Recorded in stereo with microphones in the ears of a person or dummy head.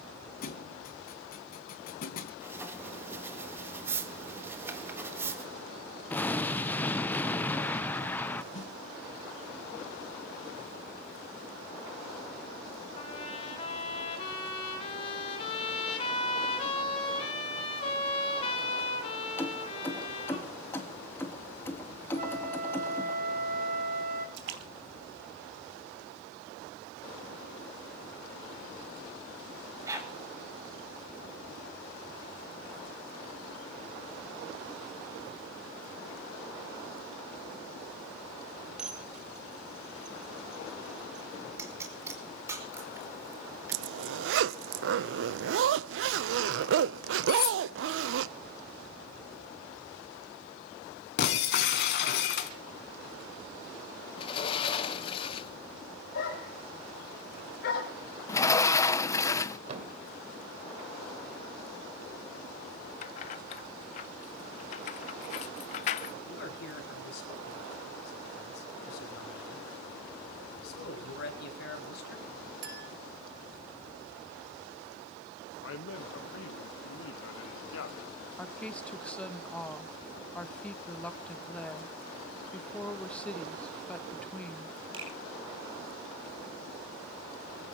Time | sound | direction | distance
0.4 | a thud | 55° left (ahead or behind) | 3.5 m
2.4 | writing | 10° right (ahead or behind) | 3 m
6.1 | an explosion | 10° left (ahead or behind) | 0.7 m
8.5 | a snare drum | 45° left (ahead or behind) | 3.5 m
12.9 | a trumpet | 35° left (ahead or behind) | 7.5 m
19.4 | keys jangling | 15° left (ahead or behind) | 2.5 m
22.2 | a flute | 45° right (ahead or behind) | 3.5 m
24.4 | a splash | 65° right (ahead or behind) | 2.5 m
29.9 | a dog barking | 20° right (ahead or behind) | 4.5 m
38.8 | dishes clattering | centre (ahead or behind) | 1.2 m
41.6 | a pop | 15° right (ahead or behind) | 4.5 m
43.7 | a zipper | 70° right (ahead or behind) | 0.6 m
47.3 | cutlery clinking | 55° left (ahead or behind) | 2 m
51.2 | breaking glass | 55° left (ahead or behind) | 2.5 m
54.2 | a sliding door | 30° left (ahead or behind) | 1.1 m
56.1 | a dog barking | 60° left (ahead or behind) | 8 m
58.3 | a sliding door | 20° left (ahead or behind) | 0.7 m
59.7 | a thud | 40° right (ahead or behind) | 2.5 m
63.0 | keys jangling | 40° left (ahead or behind) | 0.9 m
66.2 | a man speaking | 60° left (ahead or behind) | 8.5 m
72.6 | a clink | 65° right (ahead or behind) | 5.5 m
75.6 | a man speaking | 80° left | 1.2 m
78.4 | a woman speaking | 10° left (ahead or behind) | 1.5 m
84.9 | a finger snap | 30° right (ahead or behind) | 9 m